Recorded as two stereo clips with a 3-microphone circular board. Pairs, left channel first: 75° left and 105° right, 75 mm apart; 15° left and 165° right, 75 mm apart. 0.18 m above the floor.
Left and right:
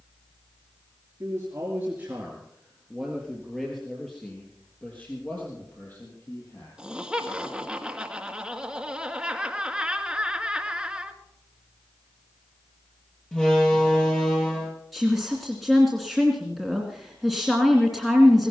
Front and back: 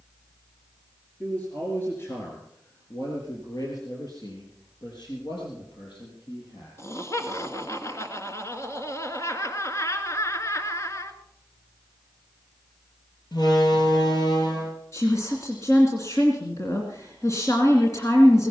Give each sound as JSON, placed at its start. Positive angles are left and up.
{"t": 1.2, "sound": "a man speaking", "azimuth_deg": -55, "distance_m": 3.0}
{"t": 6.8, "sound": "laughter", "azimuth_deg": -25, "distance_m": 2.0}
{"t": 13.3, "sound": "a door slam", "azimuth_deg": -5, "distance_m": 3.5}
{"t": 14.9, "sound": "a woman speaking", "azimuth_deg": -15, "distance_m": 2.5}